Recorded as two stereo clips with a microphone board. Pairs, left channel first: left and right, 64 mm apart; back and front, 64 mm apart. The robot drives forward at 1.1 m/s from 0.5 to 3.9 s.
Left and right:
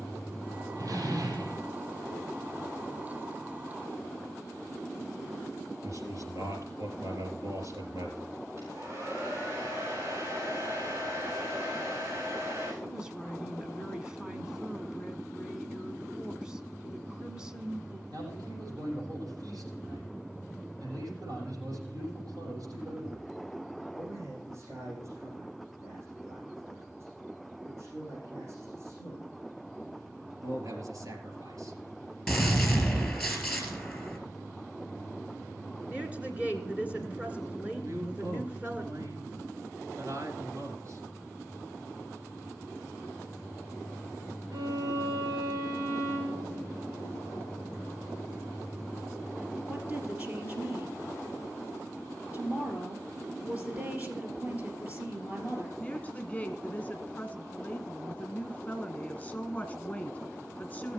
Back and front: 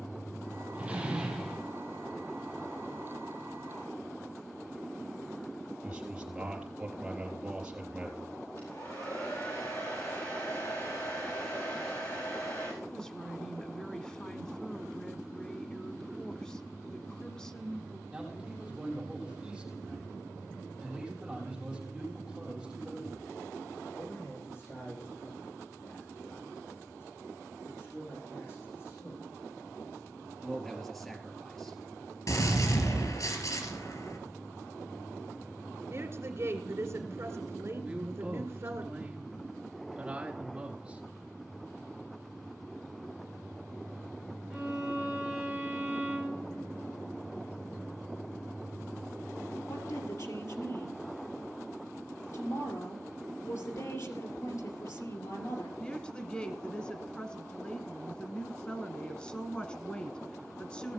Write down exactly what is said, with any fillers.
This was not what my little boss had meant. He was riding a very fine thoroughbred gray Arab horse, the crimson. Now that he was going to hold a feast tonight, and Lee put on his most beautiful clothes to go to the overhead, the sky was covered with ghastly lightning. It still had gases of smoke. Well, that was a sacrifice. Near to the gate that is at present laden with a new felony. But I the most. What did the change mean? Tomorrow was the day she had appointed for seeing my mother. Near to the gate that is at present laden with a new felony of so much weight that soon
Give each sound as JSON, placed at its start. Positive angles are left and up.
{"t": 0.8, "sound": "a door slam", "azimuth_deg": -70, "distance_m": 4.0}
{"t": 5.8, "sound": "a man speaking", "azimuth_deg": -75, "distance_m": 4.0}
{"t": 8.6, "sound": "a hair dryer", "azimuth_deg": -135, "distance_m": 8.0}
{"t": 12.8, "sound": "a woman speaking", "azimuth_deg": -140, "distance_m": 1.3}
{"t": 18.1, "sound": "a man speaking", "azimuth_deg": -75, "distance_m": 6.5}
{"t": 23.9, "sound": "a man speaking", "azimuth_deg": -140, "distance_m": 7.5}
{"t": 30.4, "sound": "a man speaking", "azimuth_deg": -95, "distance_m": 3.5}
{"t": 32.3, "sound": "a gunshot", "azimuth_deg": 175, "distance_m": 3.5}
{"t": 35.9, "sound": "a woman speaking", "azimuth_deg": -30, "distance_m": 2.0}
{"t": 37.8, "sound": "a woman speaking", "azimuth_deg": -70, "distance_m": 2.0}
{"t": 44.5, "sound": "a violin", "azimuth_deg": -95, "distance_m": 5.5}
{"t": 49.7, "sound": "a woman speaking", "azimuth_deg": -155, "distance_m": 3.0}
{"t": 55.8, "sound": "a woman speaking", "azimuth_deg": 130, "distance_m": 1.5}